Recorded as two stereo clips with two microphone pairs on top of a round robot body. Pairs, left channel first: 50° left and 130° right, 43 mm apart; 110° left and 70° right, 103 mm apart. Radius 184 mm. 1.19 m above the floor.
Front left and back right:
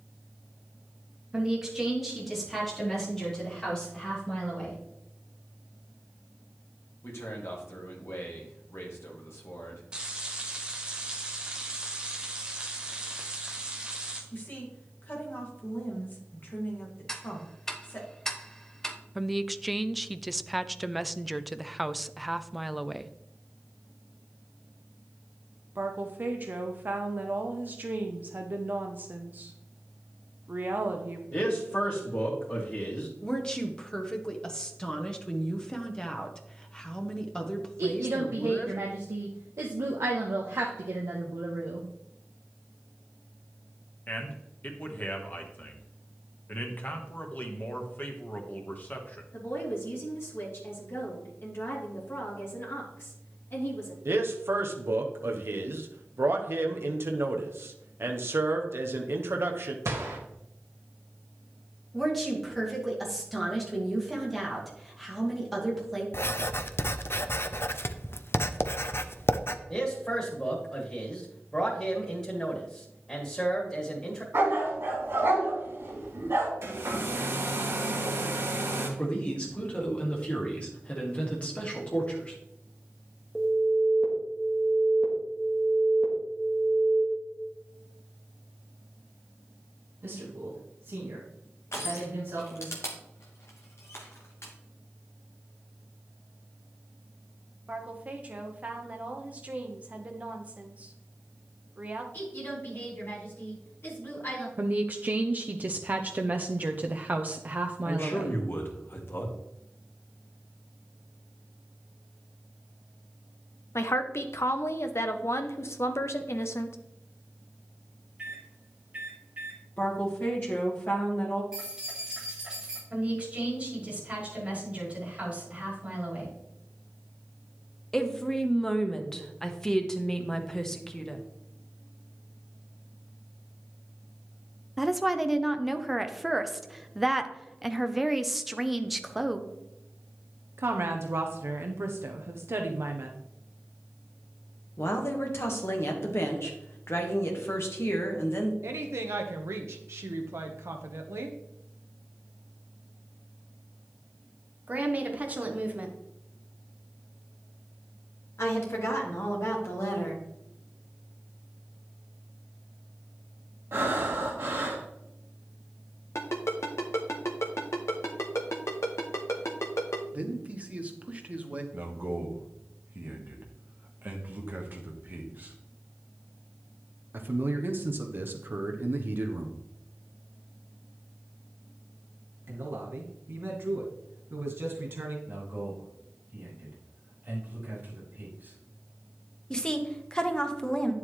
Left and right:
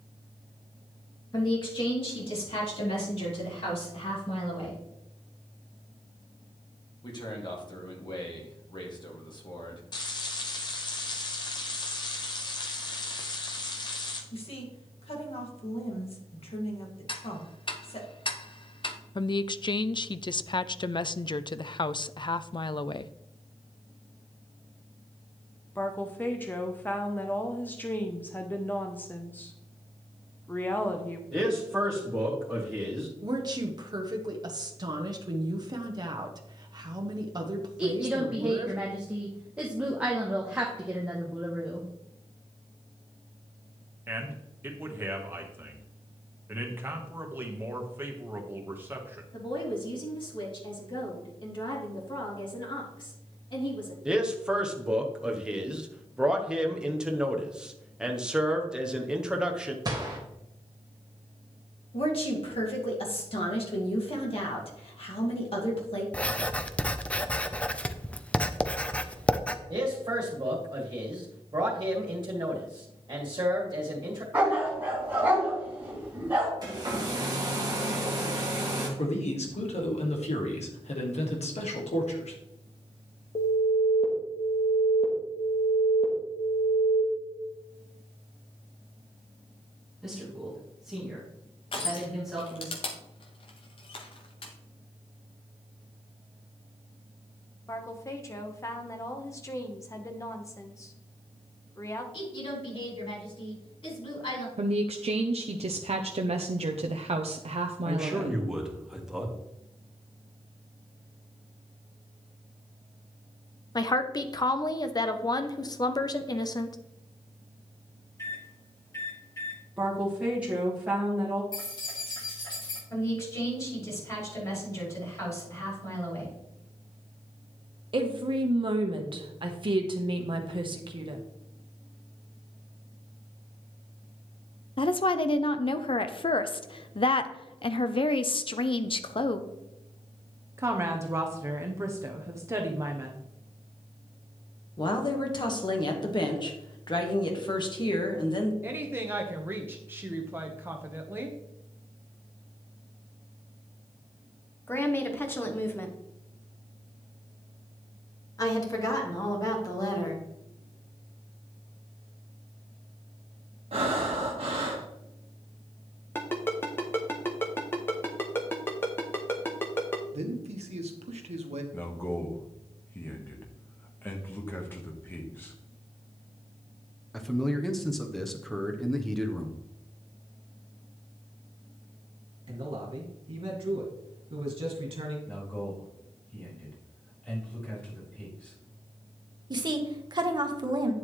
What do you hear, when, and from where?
1.3 s a woman speaking: 155° left, 2.5 m; by 4.8 s 115° left, 7 m
7.0 s a man speaking: 65° left, 2 m
9.9 s frying: 160° left, 0.9 m
14.3 s a woman speaking: 90° left, 2.5 m
17.1 s ticking: 120° left, 1.0 m
19.1 s a woman speaking: 135° left, 0.5 m
25.8 s a woman speaking: straight behind, 0.8 m
31.3 s a man speaking: 20° left, 2 m
33.2 s a woman speaking: 20° right, 1.1 m
37.8 s a woman speaking: 150° right, 0.8 m
44.1 s a man speaking: straight ahead, 1.5 m
49.3 s a woman speaking: 70° left, 3 m
54.0 s a man speaking: 155° right, 1.0 m
59.9 s a gunshot: 125° right, 1.5 m
61.9 s a woman speaking: 135° left, 2.5 m
66.1 s writing: 35° left, 0.7 m
69.7 s a man speaking: 15° right, 2 m
74.3 s a dog barking: 145° right, 4 m
76.6 s a hair dryer: 120° right, 1.9 m
79.0 s a man speaking: 110° left, 2 m
83.3 s an alarm: 140° left, 1.1 m
90.0 s a man speaking: 160° right, 2.5 m
91.7 s crushing: 75° left, 0.7 m
97.7 s a woman speaking: 170° left, 1.1 m
102.1 s a woman speaking: 80° left, 4.5 m
104.6 s a woman speaking: 80° right, 0.7 m
107.8 s a man speaking: 15° left, 1.9 m
113.8 s a woman speaking: 60° left, 0.8 m
118.2 s a microwave: 170° left, 3.5 m
119.8 s a woman speaking: 10° left, 1.8 m
121.5 s keys jangling: 155° left, 3 m
122.9 s a woman speaking: 165° left, 5 m
127.9 s a woman speaking: 30° right, 1.2 m
134.8 s a woman speaking: 140° left, 0.7 m
140.6 s a woman speaking: 130° right, 1.0 m
144.8 s a woman speaking: 65° left, 1.7 m
148.6 s a woman speaking: 140° right, 1.3 m
154.7 s a woman speaking: 175° left, 1.2 m
158.4 s a woman speaking: 55° left, 2 m
163.7 s breathing: 100° right, 1.5 m
166.2 s a ringtone: 40° left, 0.9 m
170.1 s a man speaking: 75° right, 1.3 m
171.7 s a man speaking: straight behind, 1.4 m
177.1 s a man speaking: 165° right, 1.0 m
182.5 s a man speaking: 105° right, 2.5 m
185.3 s a man speaking: 175° right, 4 m
189.5 s a woman speaking: 20° right, 1.3 m